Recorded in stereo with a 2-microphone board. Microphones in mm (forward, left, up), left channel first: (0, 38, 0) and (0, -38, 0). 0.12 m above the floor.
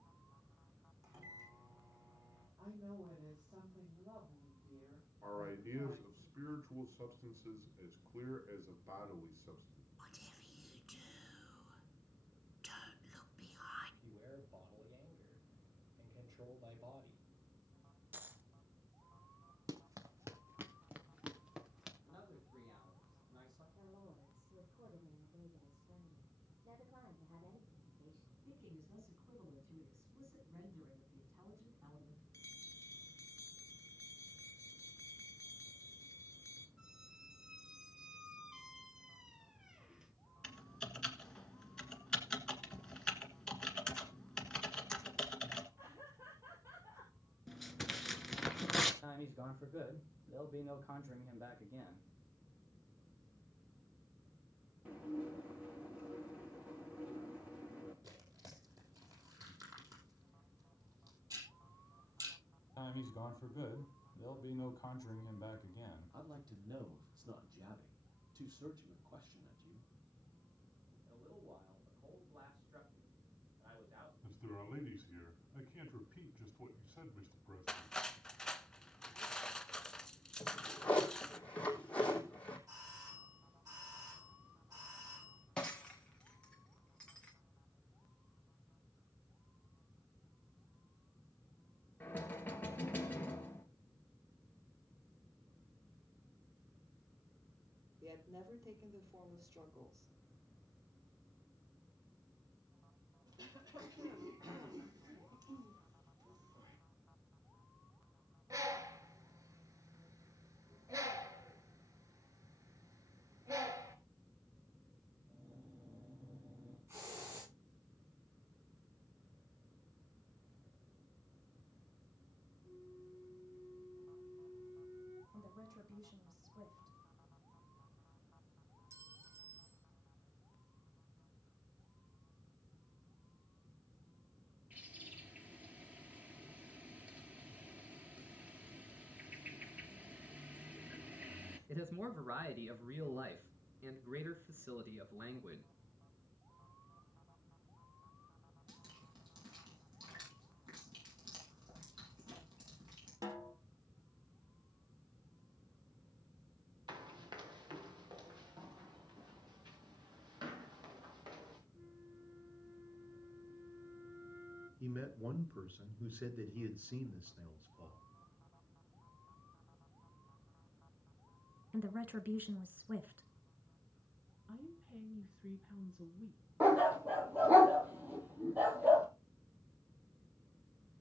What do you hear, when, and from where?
1.0 s a microwave: 50° right (ahead or behind), 5 m
2.6 s a woman speaking: 65° right (ahead or behind), 8 m
5.2 s a man speaking: 40° right (ahead or behind), 2.5 m
10.0 s whispering: centre (ahead or behind), 1.0 m
14.0 s a man speaking: 50° right (ahead or behind), 3.5 m
18.1 s a dropped coin: 25° right (ahead or behind), 0.7 m
19.7 s running footsteps: 55° right (ahead or behind), 1.2 m; by 22.0 s 5° right (ahead or behind), 1.8 m
22.1 s a man speaking: 70° right (ahead or behind), 6.5 m
23.8 s a woman speaking: 65° right (ahead or behind), 4 m
28.4 s a man speaking: 45° right (ahead or behind), 8.5 m
32.3 s a bell: 40° left (ahead or behind), 0.6 m
36.8 s a squeak: 10° right (ahead or behind), 0.8 m
40.4 s typing on a keyboard: 10° left (ahead or behind), 1.5 m
45.8 s laughter: 40° right (ahead or behind), 3 m
47.5 s tearing paper: 5° left (ahead or behind), 1.1 m
49.0 s a man speaking: 35° right (ahead or behind), 3.5 m
54.9 s dishes clattering: 20° right (ahead or behind), 5 m
58.0 s tearing paper: 55° right (ahead or behind), 4.5 m
61.3 s ticking: 55° right (ahead or behind), 4 m
62.8 s a man speaking: 50° left (ahead or behind), 3 m
66.1 s a man speaking: 65° right (ahead or behind), 3.5 m
71.1 s a man speaking: 65° right (ahead or behind), 9 m
74.2 s a man speaking: 15° right (ahead or behind), 6.5 m
77.7 s cutlery clinking: 10° left (ahead or behind), 0.6 m
80.4 s a drawer: 15° left (ahead or behind), 3.5 m
82.7 s a doorbell: 50° right (ahead or behind), 7 m
85.6 s breaking glass: 15° left (ahead or behind), 2.5 m
92.0 s knocking: 25° left (ahead or behind), 1.7 m
98.0 s a woman speaking: 45° right (ahead or behind), 3.5 m
103.3 s throat clearing: 65° right (ahead or behind), 3.5 m
108.5 s a bird: 50° right (ahead or behind), 1.1 m
115.3 s breathing: 30° right (ahead or behind), 4 m
116.9 s a hiss: 45° right (ahead or behind), 7.5 m
122.6 s a flute: 10° right (ahead or behind), 3 m
125.3 s a woman speaking: 60° right (ahead or behind), 4 m
128.9 s a clink: 40° right (ahead or behind), 1.1 m
134.7 s a bird: 20° right (ahead or behind), 1.3 m
141.7 s a man speaking: 30° right (ahead or behind), 1.4 m
148.7 s dripping: 80° right, 7.5 m
153.2 s a snare drum: 50° right (ahead or behind), 2.5 m
156.9 s running footsteps: 90° right, 2.5 m; by 161.6 s 85° right, 6.5 m
161.7 s a flute: 25° right (ahead or behind), 1.0 m
164.8 s a man speaking: 25° right (ahead or behind), 1.8 m
171.7 s a woman speaking: 25° right (ahead or behind), 1.1 m
174.5 s a woman speaking: 15° right (ahead or behind), 1.2 m
176.6 s a dog barking: 25° right (ahead or behind), 2 m